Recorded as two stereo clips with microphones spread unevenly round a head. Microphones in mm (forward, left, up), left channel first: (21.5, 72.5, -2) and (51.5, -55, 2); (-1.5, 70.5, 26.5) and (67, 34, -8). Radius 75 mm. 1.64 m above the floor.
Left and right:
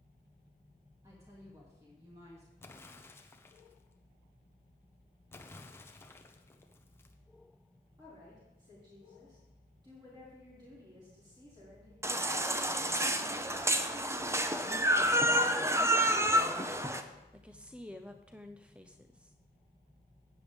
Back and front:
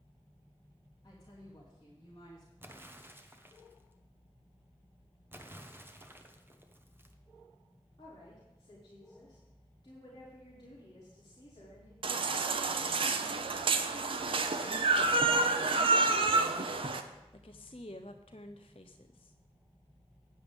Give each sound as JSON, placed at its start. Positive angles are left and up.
{"t": 1.0, "sound": "a woman speaking", "azimuth_deg": -145, "distance_m": 2.5}
{"t": 2.6, "sound": "an explosion", "azimuth_deg": 30, "distance_m": 1.0}
{"t": 8.0, "sound": "a woman speaking", "azimuth_deg": -140, "distance_m": 5.5}
{"t": 12.0, "sound": "a baby crying", "azimuth_deg": -10, "distance_m": 0.7}
{"t": 17.3, "sound": "a woman speaking", "azimuth_deg": -160, "distance_m": 0.5}